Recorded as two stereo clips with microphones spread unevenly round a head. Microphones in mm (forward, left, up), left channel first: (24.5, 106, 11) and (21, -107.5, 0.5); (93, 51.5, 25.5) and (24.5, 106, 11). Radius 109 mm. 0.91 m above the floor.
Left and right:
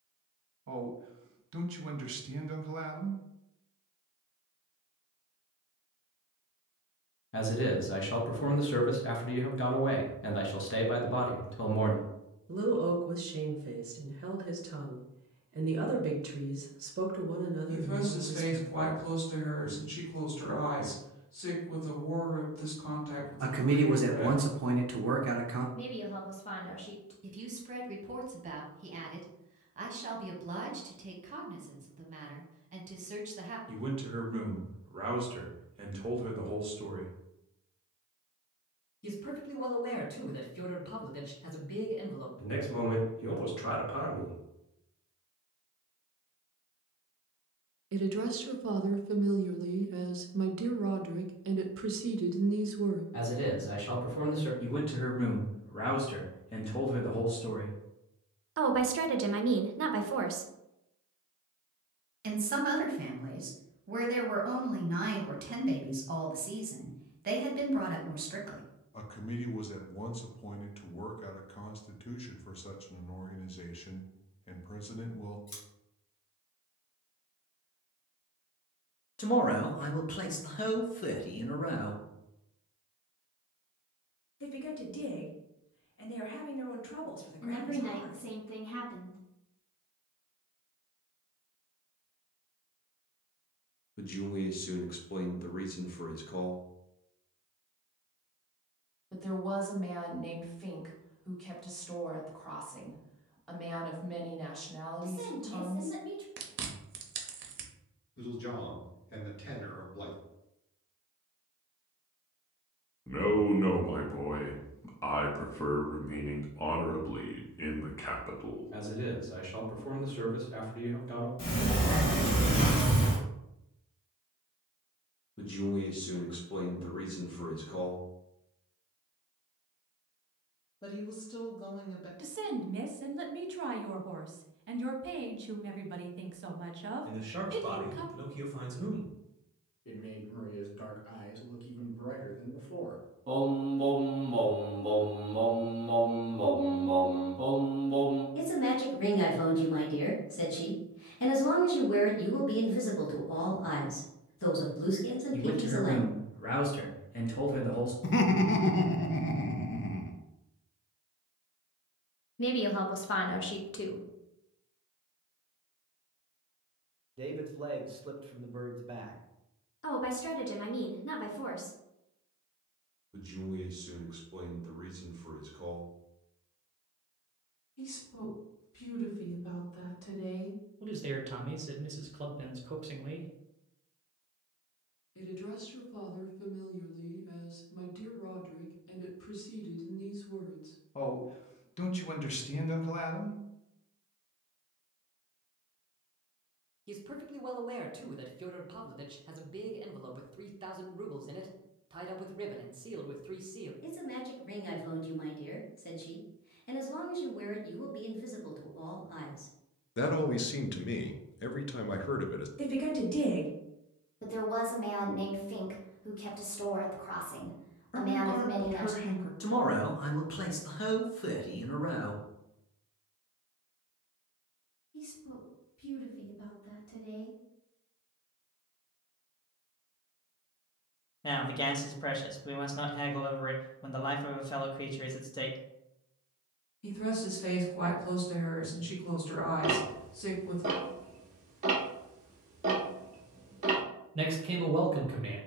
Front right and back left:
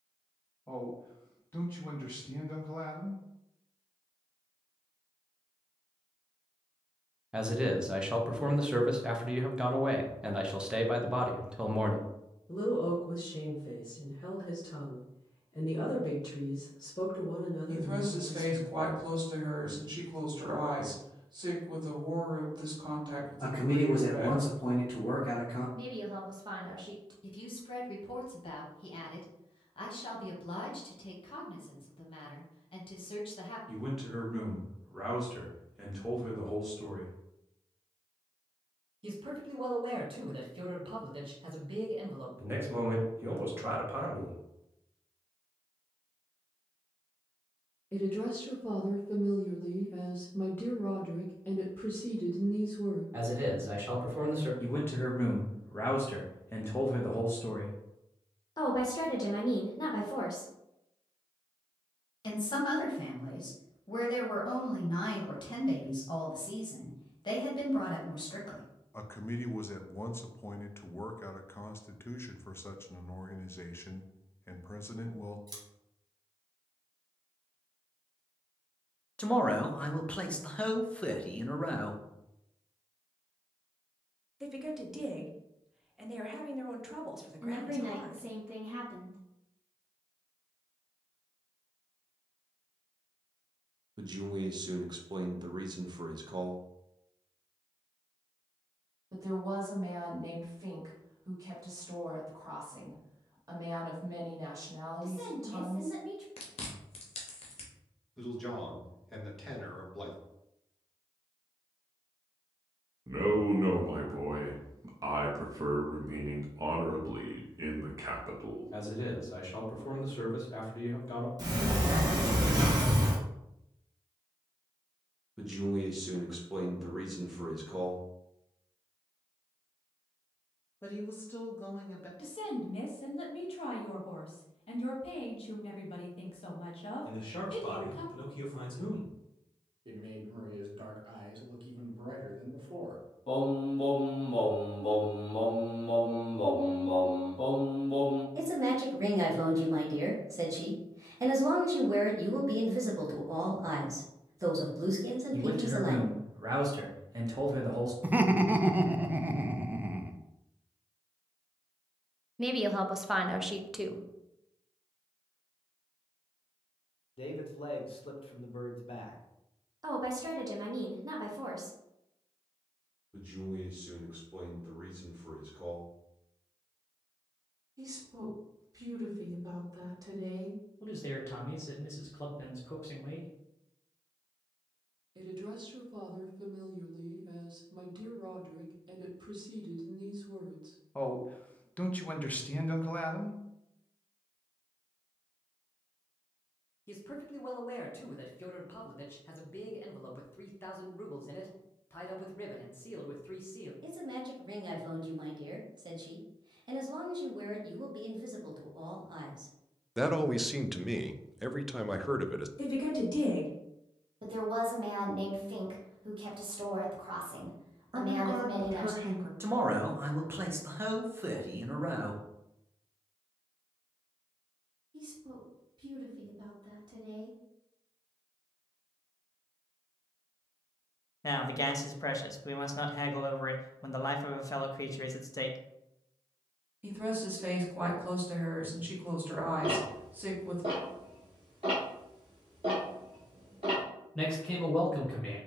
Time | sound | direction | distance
0.7 | a man speaking | 115° right | 0.8 m
7.3 | a man speaking | 70° left | 1.0 m
12.5 | a woman speaking | 80° right | 0.7 m
17.7 | a woman speaking | 120° left | 1.9 m
23.4 | a man speaking | 110° right | 0.5 m
25.8 | a woman speaking | 150° left | 0.7 m
27.2 | a woman speaking | 45° right | 1.0 m
33.7 | a man speaking | 140° right | 0.8 m
39.0 | a man speaking | 140° left | 1.5 m
42.4 | a man speaking | 85° left | 1.5 m
47.9 | a woman speaking | 120° right | 0.6 m
53.1 | a man speaking | 85° left | 1.8 m
54.6 | a man speaking | 30° left | 0.7 m
58.6 | a woman speaking | 100° right | 0.6 m
62.2 | a woman speaking | 70° right | 0.9 m
68.9 | a man speaking | 30° left | 0.6 m
75.5 | scissors | 95° left | 1.5 m
79.2 | a man speaking | 45° left | 0.7 m
84.4 | a woman speaking | 60° left | 1.2 m
87.4 | a woman speaking | 70° left | 1.5 m
94.0 | a man speaking | 135° left | 0.6 m
99.1 | a woman speaking | straight behind | 1.1 m
105.0 | a woman speaking | 145° right | 1.0 m
106.4 | chewing | 55° right | 0.7 m
108.2 | a man speaking | 55° left | 1.6 m
113.1 | a man speaking | 165° left | 0.7 m
118.7 | a man speaking | 15° left | 1.9 m
121.4 | a sliding door | 115° left | 1.5 m
125.4 | a man speaking | 85° left | 0.9 m
130.8 | a woman speaking | 25° left | 0.9 m
132.2 | a woman speaking | 60° right | 0.8 m
137.1 | a man speaking | 20° right | 1.1 m
139.8 | a man speaking | 120° left | 1.4 m
143.3 | singing | 30° right | 1.2 m
148.3 | a woman speaking | 100° left | 1.1 m
155.3 | a man speaking | 130° left | 1.0 m
158.0 | laughter | 85° left | 0.5 m
162.4 | a woman speaking | 60° left | 0.7 m
167.2 | a man speaking | 25° right | 0.9 m
169.8 | a woman speaking | 115° left | 1.1 m
173.1 | a man speaking | 155° right | 1.1 m
177.8 | a woman speaking | 100° left | 1.7 m
180.8 | a man speaking | 90° right | 0.7 m
185.2 | a woman speaking | 120° left | 1.2 m
190.9 | a man speaking | 40° left | 0.7 m
196.9 | a man speaking | 90° right | 0.7 m
203.8 | a woman speaking | 135° left | 0.9 m
210.0 | a man speaking | 60° left | 0.5 m
212.6 | a woman speaking | straight ahead | 2 m
214.2 | a woman speaking | 145° left | 1.3 m
217.9 | a woman speaking | 135° left | 0.8 m
219.4 | a man speaking | 90° left | 0.9 m
224.9 | a woman speaking | 115° left | 1.4 m
231.2 | a man speaking | 20° left | 0.7 m
236.8 | a woman speaking | 70° left | 1.4 m
239.6 | ticking | 150° right | 0.7 m
244.2 | a man speaking | 130° right | 1.0 m